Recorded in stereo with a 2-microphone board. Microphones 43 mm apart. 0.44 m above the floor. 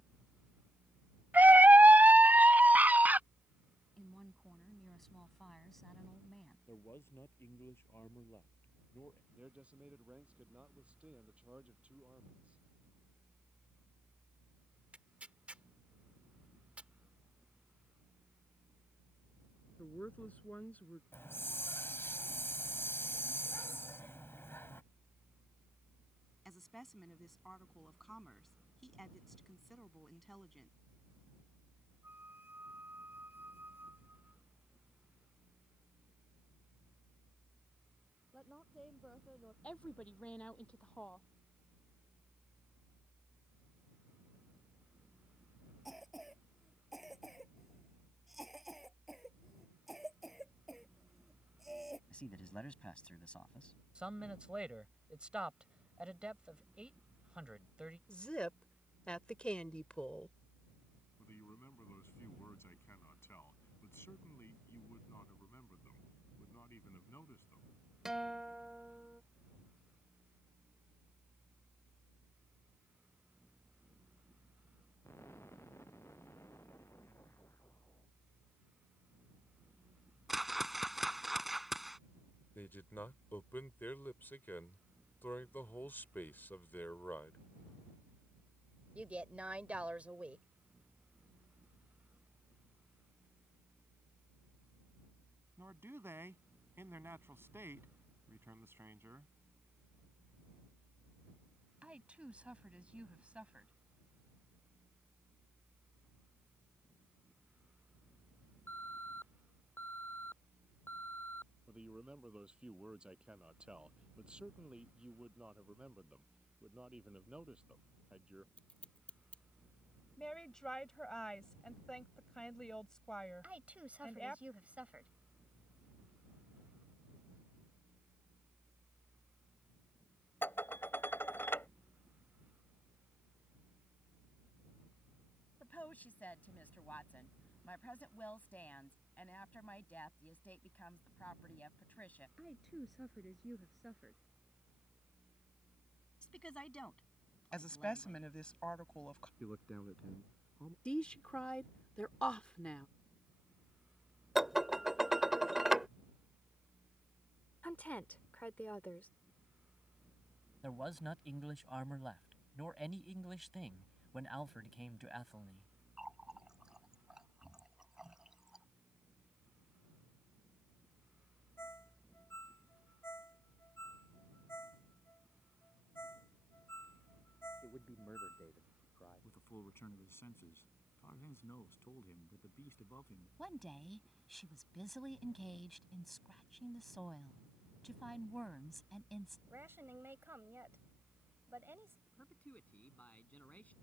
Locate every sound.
1.3 s a scream: 40° right (ahead or behind)
4.0 s a woman speaking: 10° left (ahead or behind)
6.7 s a man speaking: 65° left (ahead or behind)
9.3 s a man speaking: 30° right (ahead or behind)
14.9 s tearing paper: 30° right (ahead or behind)
19.8 s a woman speaking: 35° left (ahead or behind)
21.1 s a hiss: 65° left (ahead or behind)
26.4 s a woman speaking: 10° left (ahead or behind)
32.0 s a flute: 55° right (ahead or behind)
38.3 s a woman speaking: 10° left (ahead or behind)
39.6 s a woman speaking: 30° left (ahead or behind)
45.9 s a cough: centre (ahead or behind)
52.1 s a man speaking: 30° left (ahead or behind)
54.0 s a man speaking: 25° right (ahead or behind)
58.1 s a woman speaking: 25° left (ahead or behind)
61.2 s a man speaking: 75° left (ahead or behind)
68.0 s a guitar: 10° right (ahead or behind)
75.0 s an explosion: 85° left
80.3 s a whoosh: centre (ahead or behind)
82.5 s a man speaking: 50° left (ahead or behind)
89.0 s a woman speaking: 30° right (ahead or behind)
95.6 s a man speaking: 70° right (ahead or behind)
101.8 s a woman speaking: 30° right (ahead or behind)
108.7 s an alarm: 65° left (ahead or behind)
111.7 s a man speaking: 20° right (ahead or behind)
118.6 s scissors: 25° left (ahead or behind)
120.2 s a woman speaking: 15° left (ahead or behind)
123.4 s a woman speaking: 30° right (ahead or behind)
130.4 s dishes clattering: 65° left (ahead or behind)
135.6 s a woman speaking: 40° left (ahead or behind)
142.4 s a woman speaking: centre (ahead or behind)
146.2 s a woman speaking: 25° left (ahead or behind)
147.5 s a woman speaking: 25° left (ahead or behind)
149.4 s a man speaking: 10° left (ahead or behind)
150.8 s a woman speaking: 25° left (ahead or behind)
154.3 s dishes clattering: 10° right (ahead or behind)
157.6 s a woman speaking: 40° left (ahead or behind)
160.6 s a man speaking: 5° right (ahead or behind)
166.0 s a running tap: 10° right (ahead or behind)
171.6 s a ringtone: 70° left (ahead or behind)
177.6 s a man speaking: 40° left (ahead or behind)
179.2 s a man speaking: 75° left (ahead or behind)
183.4 s a woman speaking: 5° left (ahead or behind)
189.5 s a woman speaking: 70° right (ahead or behind)
192.1 s a man speaking: 40° left (ahead or behind)